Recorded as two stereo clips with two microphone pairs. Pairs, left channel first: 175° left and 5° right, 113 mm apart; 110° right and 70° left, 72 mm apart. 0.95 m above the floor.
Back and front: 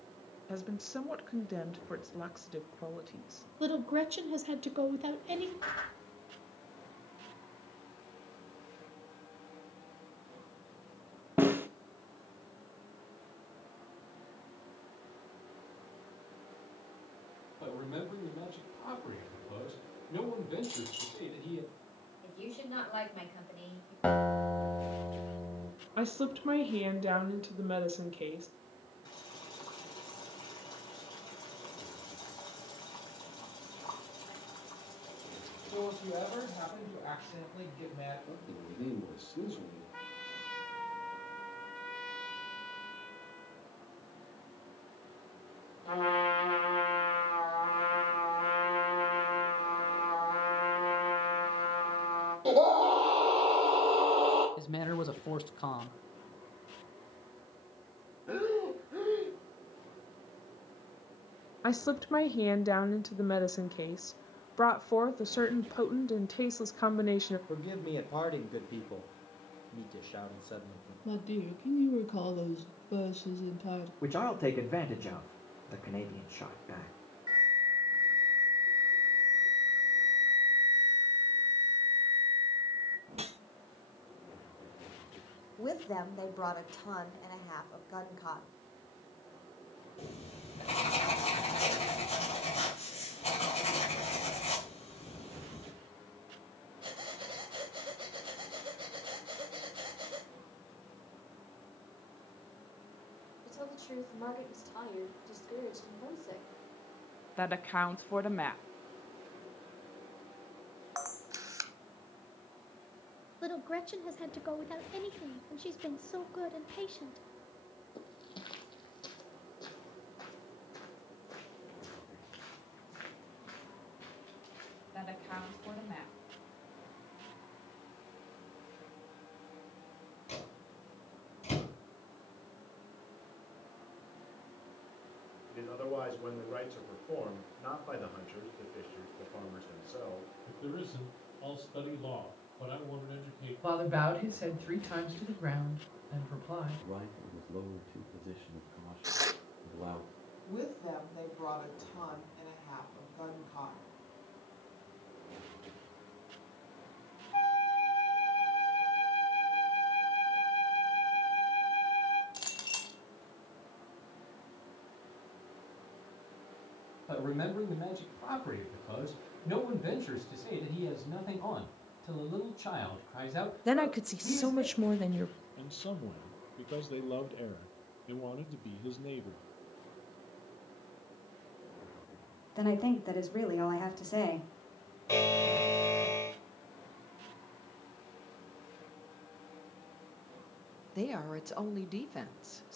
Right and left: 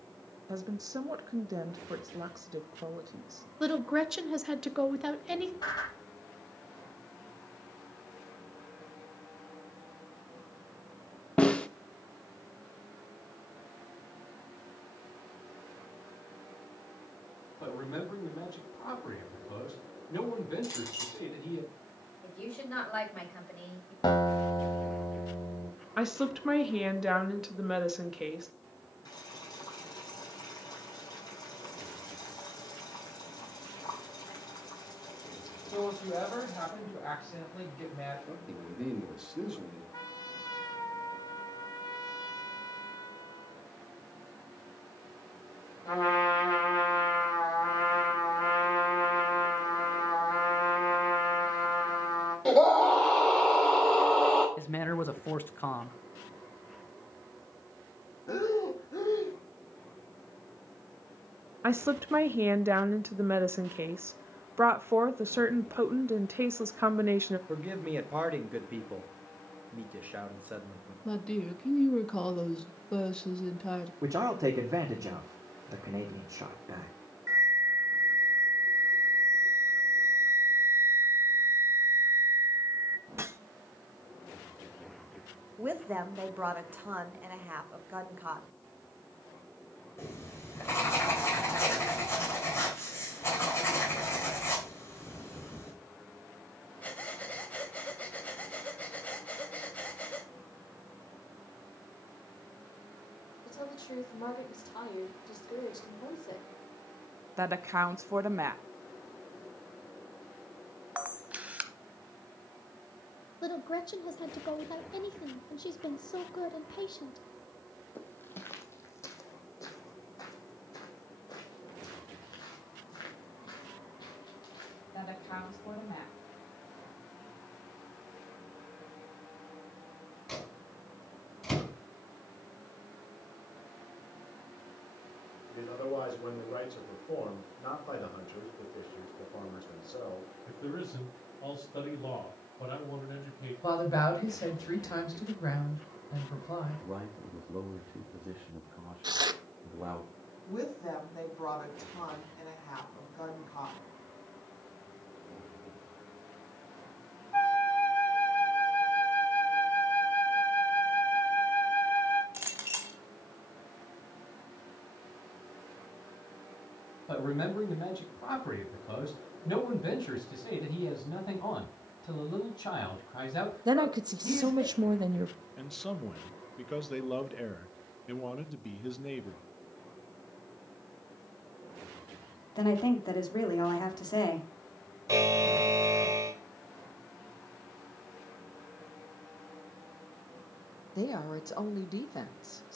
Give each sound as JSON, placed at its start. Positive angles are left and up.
{"t": 0.5, "sound": "a woman speaking", "azimuth_deg": 80, "distance_m": 1.1}
{"t": 3.6, "sound": "a woman speaking", "azimuth_deg": -15, "distance_m": 1.0}
{"t": 5.6, "sound": "a whoosh", "azimuth_deg": -130, "distance_m": 5.0}
{"t": 11.4, "sound": "a snare drum", "azimuth_deg": -50, "distance_m": 0.5}
{"t": 17.6, "sound": "a man speaking", "azimuth_deg": -140, "distance_m": 6.5}
{"t": 20.6, "sound": "a clink", "azimuth_deg": -145, "distance_m": 5.5}
{"t": 22.2, "sound": "a woman speaking", "azimuth_deg": -175, "distance_m": 5.0}
{"t": 24.0, "sound": "a guitar", "azimuth_deg": -105, "distance_m": 2.0}
{"t": 26.0, "sound": "a woman speaking", "azimuth_deg": -15, "distance_m": 1.5}
{"t": 29.1, "sound": "boiling", "azimuth_deg": -135, "distance_m": 6.0}
{"t": 35.7, "sound": "a woman speaking", "azimuth_deg": 175, "distance_m": 4.0}
{"t": 38.3, "sound": "a man speaking", "azimuth_deg": 150, "distance_m": 2.0}
{"t": 39.9, "sound": "a trumpet", "azimuth_deg": -95, "distance_m": 1.3}
{"t": 45.9, "sound": "a trumpet", "azimuth_deg": -145, "distance_m": 5.0}
{"t": 52.5, "sound": "a scream", "azimuth_deg": -25, "distance_m": 3.5}
{"t": 54.6, "sound": "a man speaking", "azimuth_deg": -160, "distance_m": 0.7}
{"t": 58.3, "sound": "breathing", "azimuth_deg": -75, "distance_m": 1.6}
{"t": 61.6, "sound": "a woman speaking", "azimuth_deg": 120, "distance_m": 0.5}
{"t": 67.5, "sound": "a man speaking", "azimuth_deg": 135, "distance_m": 1.4}
{"t": 71.0, "sound": "a woman speaking", "azimuth_deg": 175, "distance_m": 0.9}
{"t": 74.0, "sound": "a man speaking", "azimuth_deg": 110, "distance_m": 1.4}
{"t": 77.3, "sound": "a flute", "azimuth_deg": 35, "distance_m": 0.9}
{"t": 83.1, "sound": "a whoosh", "azimuth_deg": 15, "distance_m": 0.7}
{"t": 85.6, "sound": "a woman speaking", "azimuth_deg": 125, "distance_m": 1.3}
{"t": 90.0, "sound": "writing", "azimuth_deg": -165, "distance_m": 3.5}
{"t": 96.8, "sound": "breathing", "azimuth_deg": -40, "distance_m": 1.6}
{"t": 103.5, "sound": "a woman speaking", "azimuth_deg": -125, "distance_m": 3.0}
{"t": 107.4, "sound": "a woman speaking", "azimuth_deg": 100, "distance_m": 0.7}
{"t": 111.0, "sound": "a camera shutter", "azimuth_deg": 10, "distance_m": 0.9}
{"t": 113.4, "sound": "a woman speaking", "azimuth_deg": -95, "distance_m": 0.6}
{"t": 118.0, "sound": "footsteps", "azimuth_deg": -165, "distance_m": 1.4}
{"t": 124.9, "sound": "a woman speaking", "azimuth_deg": -105, "distance_m": 4.0}
{"t": 130.3, "sound": "a microwave", "azimuth_deg": 165, "distance_m": 4.0}
{"t": 135.5, "sound": "a man speaking", "azimuth_deg": -105, "distance_m": 3.5}
{"t": 140.5, "sound": "a man speaking", "azimuth_deg": -140, "distance_m": 5.0}
{"t": 143.6, "sound": "a woman speaking", "azimuth_deg": -80, "distance_m": 3.5}
{"t": 146.8, "sound": "a man speaking", "azimuth_deg": 5, "distance_m": 1.6}
{"t": 149.0, "sound": "tearing paper", "azimuth_deg": 50, "distance_m": 0.6}
{"t": 150.5, "sound": "a woman speaking", "azimuth_deg": -140, "distance_m": 6.0}
{"t": 157.3, "sound": "a flute", "azimuth_deg": -175, "distance_m": 1.7}
{"t": 162.3, "sound": "a clink", "azimuth_deg": 125, "distance_m": 1.8}
{"t": 167.1, "sound": "a man speaking", "azimuth_deg": -125, "distance_m": 5.0}
{"t": 173.7, "sound": "a woman speaking", "azimuth_deg": 80, "distance_m": 0.8}
{"t": 175.6, "sound": "a man speaking", "azimuth_deg": 165, "distance_m": 0.9}
{"t": 182.6, "sound": "a woman speaking", "azimuth_deg": -130, "distance_m": 1.9}
{"t": 185.1, "sound": "a buzzer", "azimuth_deg": 110, "distance_m": 1.3}
{"t": 190.9, "sound": "a woman speaking", "azimuth_deg": -95, "distance_m": 1.0}